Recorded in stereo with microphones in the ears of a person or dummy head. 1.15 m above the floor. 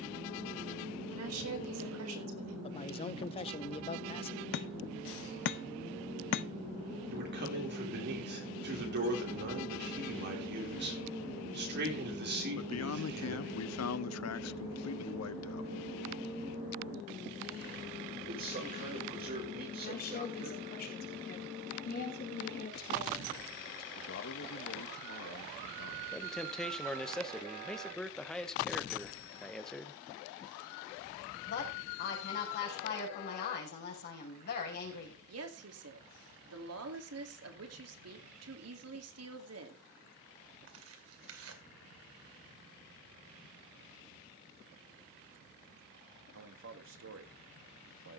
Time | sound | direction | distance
1.1 | a woman speaking | 90° right | 3.5 m
2.6 | a man speaking | 25° left (ahead or behind) | 0.6 m
4.5 | hammering | 60° left (ahead or behind) | 0.6 m
7.1 | a man speaking | 60° right (ahead or behind) | 4 m
12.6 | a man speaking | 80° left | 0.7 m
18.3 | a man speaking | 50° right (ahead or behind) | 6 m
19.8 | a woman speaking | 40° left (ahead or behind) | 4 m
24.0 | a man speaking | 55° left (ahead or behind) | 1.3 m
26.1 | a man speaking | centre (ahead or behind) | 1.1 m
31.5 | a woman speaking | 50° left (ahead or behind) | 5 m
35.3 | a woman speaking | 80° right | 2.5 m
40.7 | tearing paper | 75° right (ahead or behind) | 2 m
46.3 | a man speaking | 70° right (ahead or behind) | 1.7 m